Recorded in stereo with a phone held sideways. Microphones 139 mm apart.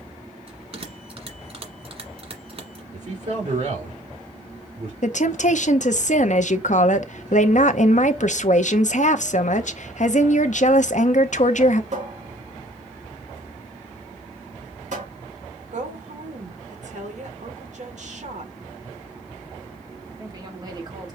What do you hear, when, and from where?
0.5 s a bell: 45° right (ahead or behind), 1.5 m
2.9 s a man speaking: 55° right (ahead or behind), 3 m
5.0 s a woman speaking: 60° left (ahead or behind), 0.5 m
11.9 s a cupboard door: 60° right (ahead or behind), 1.9 m
15.7 s a woman speaking: 60° right (ahead or behind), 1.7 m
20.1 s a woman speaking: 30° right (ahead or behind), 1.6 m